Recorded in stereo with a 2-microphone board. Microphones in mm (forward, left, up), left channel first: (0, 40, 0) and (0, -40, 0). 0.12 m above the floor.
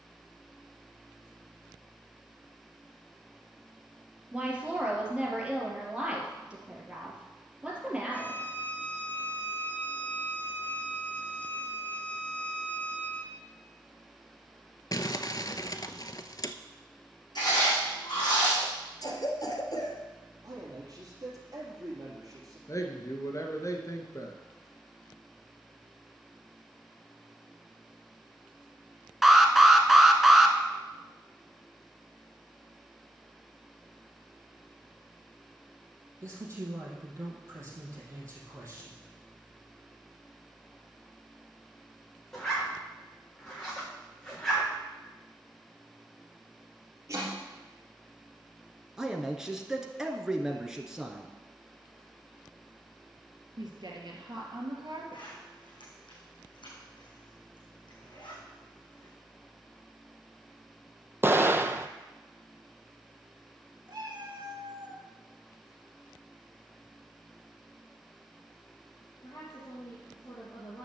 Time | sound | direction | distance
4.3 | a woman speaking | 15° right (ahead or behind) | 3 m
8.1 | a violin | 20° left (ahead or behind) | 0.9 m
14.9 | crumpling | 50° left (ahead or behind) | 0.6 m
17.4 | chewing | 55° left (ahead or behind) | 6.5 m
19.0 | a cough | 55° left (ahead or behind) | 2 m
20.4 | a man speaking | 50° right (ahead or behind) | 3.5 m
22.7 | a man speaking | 40° left (ahead or behind) | 1.6 m
29.2 | an alarm | centre (ahead or behind) | 1.0 m
36.2 | a man speaking | 35° right (ahead or behind) | 4 m
42.3 | a zipper | 10° left (ahead or behind) | 4 m
47.1 | chopping | 40° right (ahead or behind) | 3.5 m
49.0 | a man speaking | 5° right (ahead or behind) | 1.3 m
53.6 | a woman speaking | 55° right (ahead or behind) | 2.5 m
55.1 | a zipper | 70° left (ahead or behind) | 6 m
61.2 | an explosion | 30° right (ahead or behind) | 0.6 m
63.9 | a cat meowing | 50° right (ahead or behind) | 2.0 m
69.2 | a woman speaking | 40° left (ahead or behind) | 3 m